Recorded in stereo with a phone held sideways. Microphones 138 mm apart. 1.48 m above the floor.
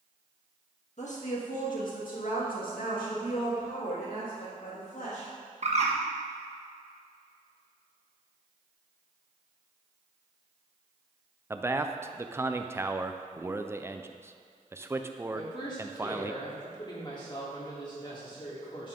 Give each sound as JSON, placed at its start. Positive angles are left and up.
{"t": 1.0, "sound": "a woman speaking", "side_deg": 55, "distance_m": 2.5}
{"t": 5.6, "sound": "a bird", "side_deg": -55, "distance_m": 1.5}
{"t": 11.5, "sound": "a man speaking", "side_deg": -20, "distance_m": 0.7}
{"t": 15.3, "sound": "a woman speaking", "side_deg": 35, "distance_m": 3.5}